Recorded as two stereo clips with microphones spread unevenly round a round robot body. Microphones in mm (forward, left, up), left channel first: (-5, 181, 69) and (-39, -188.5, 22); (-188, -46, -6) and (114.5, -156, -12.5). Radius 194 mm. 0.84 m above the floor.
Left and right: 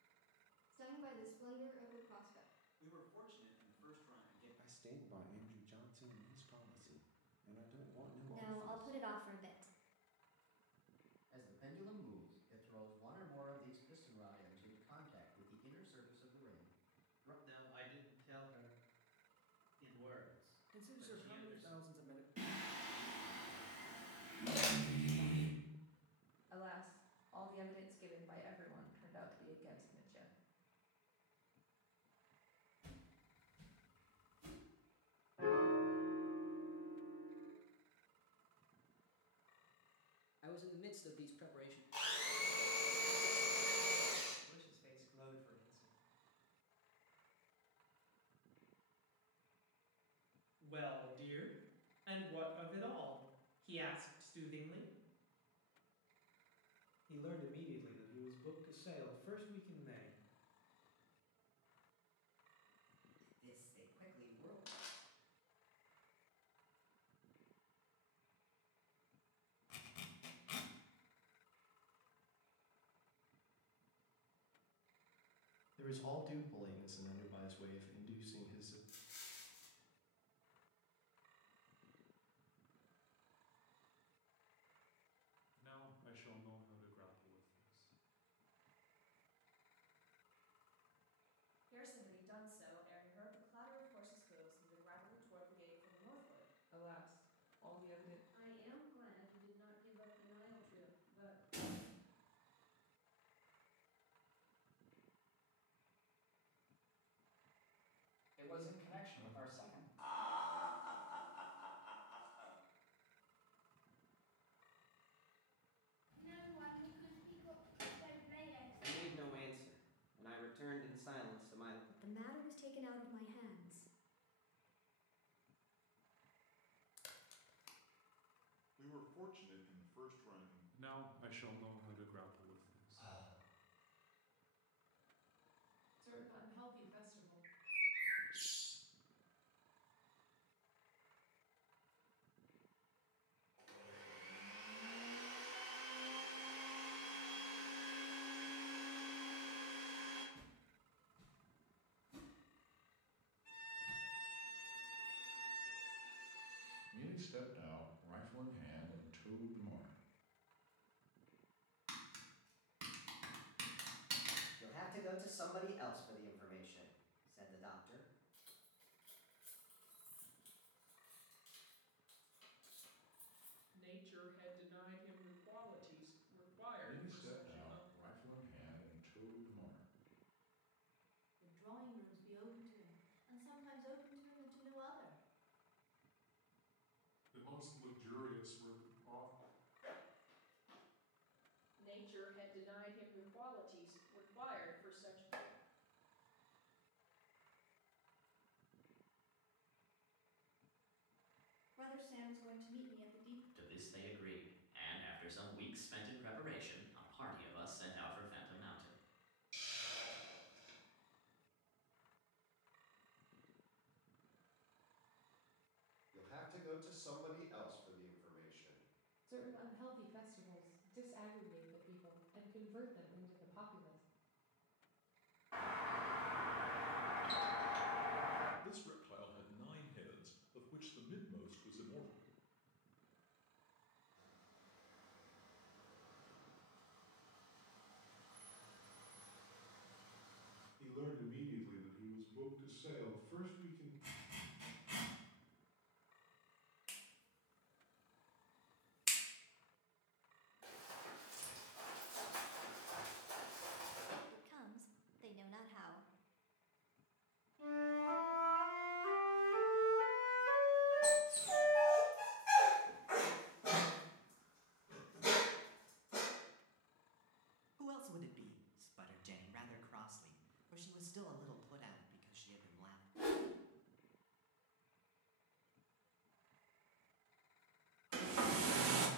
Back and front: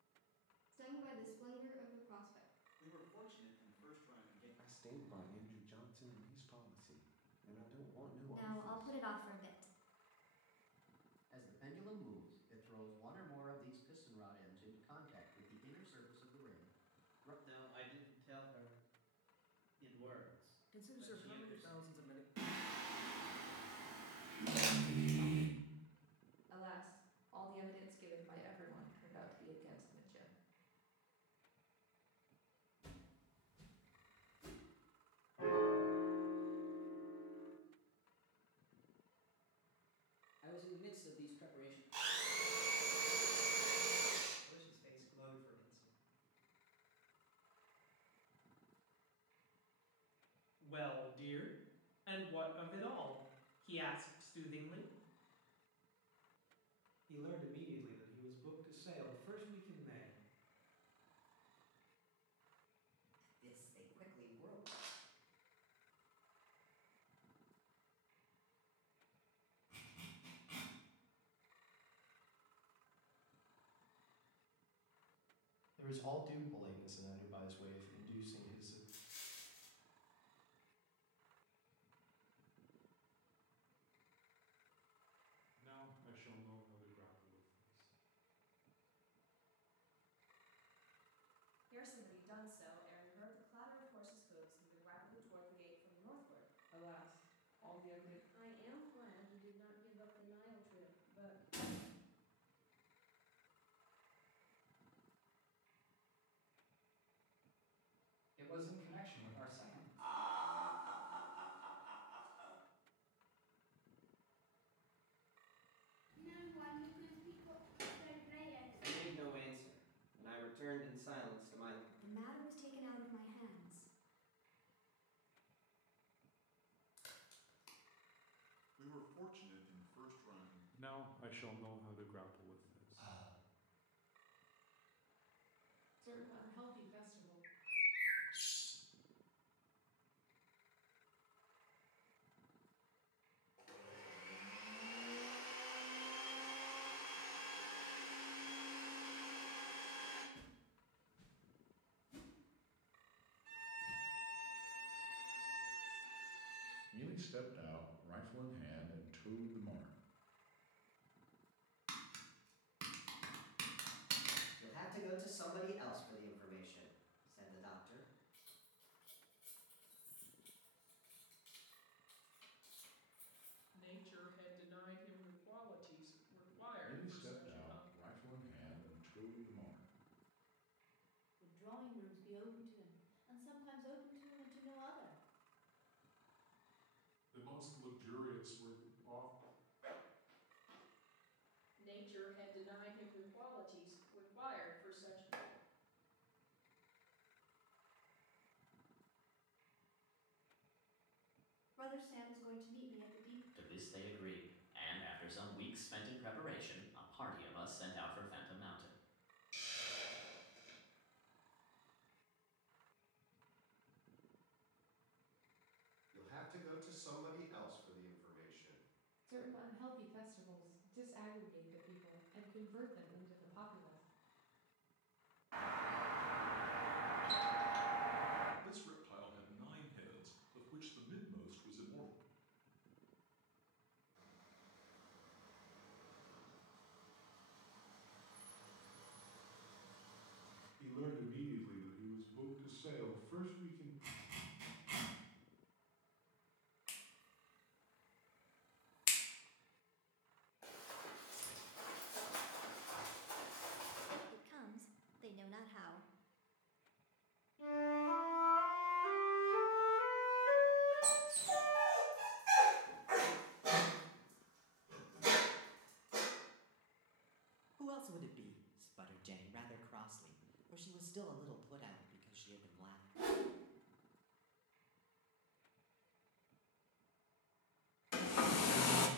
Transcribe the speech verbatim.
Sung by the splendor of the prospect. We were fortunate in the first round to get... I stand by Andrew Johnson and his policy, and I don't want new offers. No, I'll put it off for a bit. As the pendulum moves, it throws one or more of these piston rod ends into contact with the inner surface of the ring. No, I didn't tell her in words. Consider, sir, how many thousands of minutes... Alas, all the evidence given by everyone turned out to be against Mitya. I was in the midst of these preparations. Bush's face glowed for an instant. Well, dear, and what of it all? He asked soothingly. He learned immediately that he was booked to sail the first week in May. This they quickly wrote. There was all due politeness in Underby's way of inducing his... Now I shall know how to grapple with this. Garrison had he done so, ere he heard the clatter of horses' hooves moving rapidly toward the gate from the northward. Alas, all the evidence... I am glad you did not give up the Nile trip, but... It was in connection with our second. No one who could speak up said they I made no answer, and I returned in silence to my... The matter was taken out of my hands. We were fortunate in the first round. Now I shall know how to grapple with this. Sort of unhealthy festival. Neely stepped out, rifle in hand, and towed the mark. You'll have to go to somebody else for the information, said the doctor. Nature had denied him the qualities required Neely for stepped such out, a... rifle in hand, and towed the mark. Would drawing rooms be open to him, and sometimes open to him and to no other? The most luxurious were off. Nature had denied him the qualities required for such a... Brother Sam is going to meet me at the deep... To this they agreed, and after some weeks spent in preparation, a party of us set out for Phantom Mountain. You'll have to go to somebody else for the information. Certain unhealthy festivals disaggregate the people and convert them into the populace. This reptile had nine heads, of which the midmost was immortal. He learned immediately that he was booked to sail the first week in... They know not how. Who else would it be? Sputtered Jane rather crossly, for she was still a little put out because she had been laughed.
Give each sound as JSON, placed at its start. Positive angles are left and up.
{"t": 0.7, "sound": "a woman speaking", "azimuth_deg": -80, "distance_m": 1.5}
{"t": 2.8, "sound": "a man speaking", "azimuth_deg": -140, "distance_m": 1.9}
{"t": 4.6, "sound": "a man speaking", "azimuth_deg": -115, "distance_m": 0.7}
{"t": 8.3, "sound": "a woman speaking", "azimuth_deg": -160, "distance_m": 0.7}
{"t": 11.3, "sound": "a man speaking", "azimuth_deg": -110, "distance_m": 2.0}
{"t": 17.4, "sound": "a man speaking", "azimuth_deg": -70, "distance_m": 1.6}
{"t": 20.7, "sound": "a man speaking", "azimuth_deg": -150, "distance_m": 0.7}
{"t": 22.4, "sound": "singing", "azimuth_deg": -35, "distance_m": 1.1}
{"t": 24.5, "sound": "crumpling", "azimuth_deg": 35, "distance_m": 0.6}
{"t": 26.5, "sound": "a woman speaking", "azimuth_deg": -15, "distance_m": 1.3}
{"t": 32.8, "sound": "a whoosh", "azimuth_deg": -125, "distance_m": 2.0}
{"t": 35.4, "sound": "a piano", "azimuth_deg": -175, "distance_m": 2.0}
{"t": 40.4, "sound": "a man speaking", "azimuth_deg": 125, "distance_m": 0.5}
{"t": 41.9, "sound": "a blender", "azimuth_deg": 20, "distance_m": 1.2}
{"t": 44.5, "sound": "a man speaking", "azimuth_deg": 175, "distance_m": 1.3}
{"t": 50.6, "sound": "a woman speaking", "azimuth_deg": -150, "distance_m": 1.2}
{"t": 57.1, "sound": "a man speaking", "azimuth_deg": 15, "distance_m": 1.0}
{"t": 63.2, "sound": "a man speaking", "azimuth_deg": -60, "distance_m": 1.6}
{"t": 64.7, "sound": "crushing", "azimuth_deg": 30, "distance_m": 0.6}
{"t": 69.7, "sound": "a zipper", "azimuth_deg": 75, "distance_m": 0.5}
{"t": 75.8, "sound": "a man speaking", "azimuth_deg": 145, "distance_m": 0.8}
{"t": 78.9, "sound": "an explosion", "azimuth_deg": 150, "distance_m": 0.8}
{"t": 85.6, "sound": "a man speaking", "azimuth_deg": 40, "distance_m": 0.7}
{"t": 91.7, "sound": "a woman speaking", "azimuth_deg": -50, "distance_m": 1.5}
{"t": 96.7, "sound": "a woman speaking", "azimuth_deg": 135, "distance_m": 0.7}
{"t": 98.3, "sound": "a woman speaking", "azimuth_deg": -145, "distance_m": 2.0}
{"t": 101.5, "sound": "a door slam", "azimuth_deg": -160, "distance_m": 1.6}
{"t": 108.4, "sound": "a man speaking", "azimuth_deg": -10, "distance_m": 2.0}
{"t": 110.0, "sound": "laughter", "azimuth_deg": -10, "distance_m": 2.0}
{"t": 116.1, "sound": "a child speaking", "azimuth_deg": -85, "distance_m": 1.5}
{"t": 118.8, "sound": "a man speaking", "azimuth_deg": -25, "distance_m": 0.7}
{"t": 121.9, "sound": "a woman speaking", "azimuth_deg": 145, "distance_m": 0.6}
{"t": 127.0, "sound": "a crack", "azimuth_deg": 115, "distance_m": 0.5}
{"t": 128.8, "sound": "a man speaking", "azimuth_deg": -15, "distance_m": 0.7}
{"t": 130.7, "sound": "a man speaking", "azimuth_deg": -115, "distance_m": 0.6}
{"t": 133.0, "sound": "breathing", "azimuth_deg": 0, "distance_m": 0.5}
{"t": 136.0, "sound": "a woman speaking", "azimuth_deg": -50, "distance_m": 2.5}
{"t": 137.4, "sound": "a bird", "azimuth_deg": -150, "distance_m": 0.7}
{"t": 143.6, "sound": "a blender", "azimuth_deg": -135, "distance_m": 1.2}
{"t": 150.3, "sound": "a whoosh", "azimuth_deg": -170, "distance_m": 2.5}
{"t": 153.4, "sound": "a violin", "azimuth_deg": 20, "distance_m": 2.0}
{"t": 156.9, "sound": "a man speaking", "azimuth_deg": -70, "distance_m": 1.0}
{"t": 161.9, "sound": "tapping", "azimuth_deg": -60, "distance_m": 1.0}
{"t": 164.6, "sound": "a man speaking", "azimuth_deg": 175, "distance_m": 1.3}
{"t": 168.3, "sound": "keys jangling", "azimuth_deg": 175, "distance_m": 2.0}
{"t": 173.7, "sound": "a woman speaking", "azimuth_deg": -150, "distance_m": 1.0}
{"t": 176.8, "sound": "a man speaking", "azimuth_deg": -150, "distance_m": 1.7}
{"t": 181.4, "sound": "a woman speaking", "azimuth_deg": -130, "distance_m": 2.0}
{"t": 187.3, "sound": "a man speaking", "azimuth_deg": -5, "distance_m": 2.0}
{"t": 189.4, "sound": "a zipper", "azimuth_deg": 20, "distance_m": 1.4}
{"t": 191.8, "sound": "a woman speaking", "azimuth_deg": -165, "distance_m": 2.0}
{"t": 195.3, "sound": "chopping", "azimuth_deg": -55, "distance_m": 0.8}
{"t": 201.8, "sound": "a woman speaking", "azimuth_deg": -165, "distance_m": 2.0}
{"t": 203.6, "sound": "a man speaking", "azimuth_deg": -125, "distance_m": 1.5}
{"t": 209.5, "sound": "a hiss", "azimuth_deg": -135, "distance_m": 2.5}
{"t": 216.1, "sound": "a man speaking", "azimuth_deg": -20, "distance_m": 1.9}
{"t": 219.3, "sound": "a woman speaking", "azimuth_deg": -20, "distance_m": 0.8}
{"t": 225.5, "sound": "a doorbell", "azimuth_deg": -30, "distance_m": 1.3}
{"t": 228.6, "sound": "a man speaking", "azimuth_deg": 15, "distance_m": 0.7}
{"t": 234.2, "sound": "a squeak", "azimuth_deg": -50, "distance_m": 1.3}
{"t": 240.8, "sound": "a man speaking", "azimuth_deg": -30, "distance_m": 2.0}
{"t": 244.0, "sound": "a zipper", "azimuth_deg": -15, "distance_m": 1.8}
{"t": 246.9, "sound": "a clap", "azimuth_deg": 175, "distance_m": 0.6}
{"t": 250.6, "sound": "running footsteps", "azimuth_deg": -120, "distance_m": 2.5}
{"t": 254.3, "sound": "a woman speaking", "azimuth_deg": -70, "distance_m": 0.5}
{"t": 257.6, "sound": "a flute", "azimuth_deg": -150, "distance_m": 0.9}
{"t": 261.0, "sound": "a dog barking", "azimuth_deg": 0, "distance_m": 1.8}
{"t": 267.8, "sound": "a man speaking", "azimuth_deg": -90, "distance_m": 0.7}
{"t": 273.1, "sound": "a whoosh", "azimuth_deg": -5, "distance_m": 1.9}
{"t": 278.1, "sound": "a hair dryer", "azimuth_deg": -150, "distance_m": 0.5}